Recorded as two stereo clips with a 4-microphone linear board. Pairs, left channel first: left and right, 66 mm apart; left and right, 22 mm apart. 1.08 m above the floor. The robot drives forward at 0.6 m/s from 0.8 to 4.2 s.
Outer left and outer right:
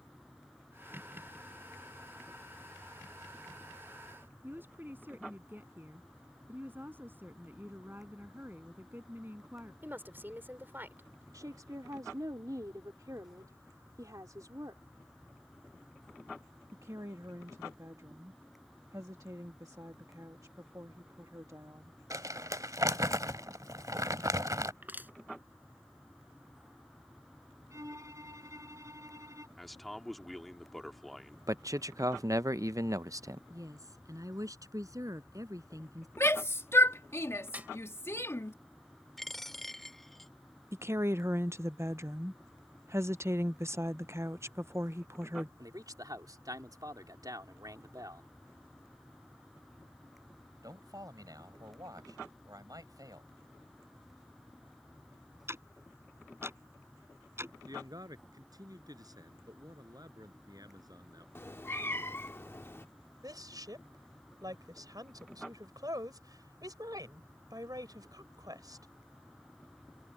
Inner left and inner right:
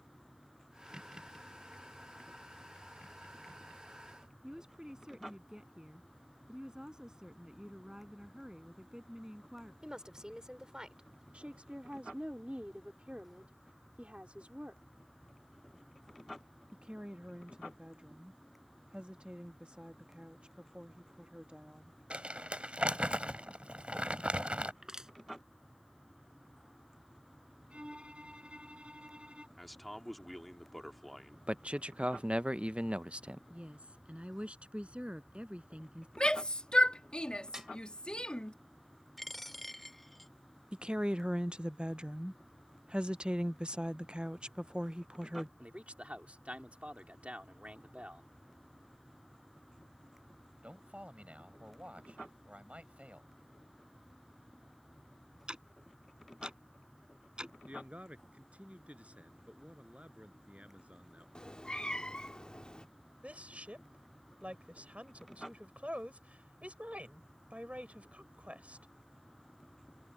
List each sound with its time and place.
4.4 s a woman speaking: 35° right (ahead or behind)
9.8 s a woman speaking: 30° right (ahead or behind)
11.3 s a woman speaking: 70° right (ahead or behind)
16.7 s a woman speaking: 60° right (ahead or behind)
22.1 s crumpling: 60° right (ahead or behind)
24.8 s crushing: 30° right (ahead or behind)
27.7 s a violin: 55° right (ahead or behind)
29.6 s a man speaking: centre (ahead or behind)
31.5 s a man speaking: 60° right (ahead or behind)
33.5 s a woman speaking: 60° right (ahead or behind)
36.2 s a shout: 45° left (ahead or behind)
37.5 s a snare drum: 25° right (ahead or behind)
39.2 s a dropped coin: 5° left (ahead or behind)
40.7 s a woman speaking: 45° right (ahead or behind)
45.6 s a man speaking: 70° right (ahead or behind)
50.6 s a man speaking: 75° right (ahead or behind)
55.5 s ticking: 40° right (ahead or behind)
57.6 s a man speaking: 75° right (ahead or behind)
61.4 s a cat meowing: 40° left (ahead or behind)
63.2 s a woman speaking: 80° right